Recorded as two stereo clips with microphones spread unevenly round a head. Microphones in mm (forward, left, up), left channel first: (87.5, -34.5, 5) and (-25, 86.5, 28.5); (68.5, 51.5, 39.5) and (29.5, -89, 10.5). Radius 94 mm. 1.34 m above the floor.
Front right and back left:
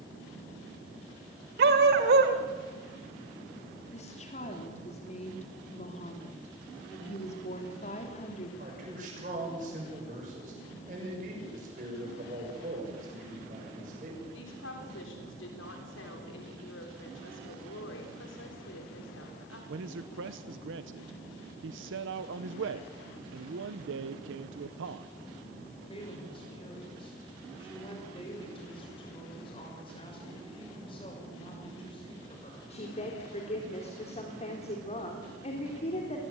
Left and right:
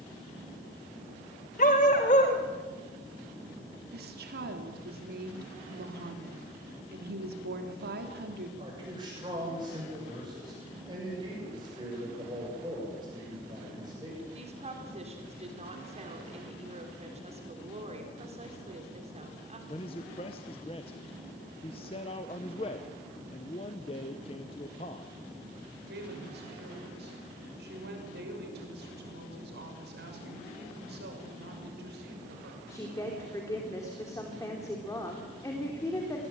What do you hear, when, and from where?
1.6 s a dog barking: 120° left, 2 m
3.9 s a woman speaking: 105° right, 3 m
8.6 s a man speaking: 175° right, 6.5 m
14.3 s a woman speaking: 60° right, 3.5 m
19.7 s a man speaking: 135° left, 0.9 m
25.9 s a woman speaking: 110° right, 6 m
32.7 s a woman speaking: 5° left, 3 m